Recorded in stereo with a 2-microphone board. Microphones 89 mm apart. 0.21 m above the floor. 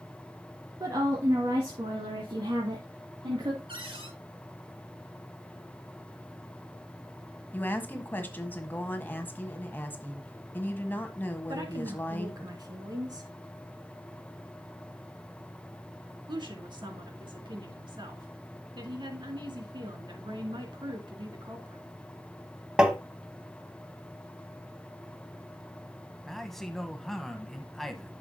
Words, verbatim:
Put all in a rice boiler if you have it, and cook. You ask him questions and go on asking and asking, and you do not know whether he is lying. But I cannot my feelings. Lucian was somewhat of his opinion himself, yet he had an uneasy feeling that Rain might prove to be the culprit. I see no harm in either.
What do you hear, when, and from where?
0.8 s a woman speaking: 50° right (ahead or behind), 2 m; by 3.6 s 65° right (ahead or behind), 2.5 m
3.7 s a cupboard door: 70° right (ahead or behind), 5 m
7.5 s a woman speaking: 20° left (ahead or behind), 1.4 m
11.5 s a woman speaking: 45° right (ahead or behind), 2 m
16.3 s a woman speaking: 60° right (ahead or behind), 2.5 m
22.8 s tapping: 10° right (ahead or behind), 1.3 m
26.3 s a man speaking: centre (ahead or behind), 1.2 m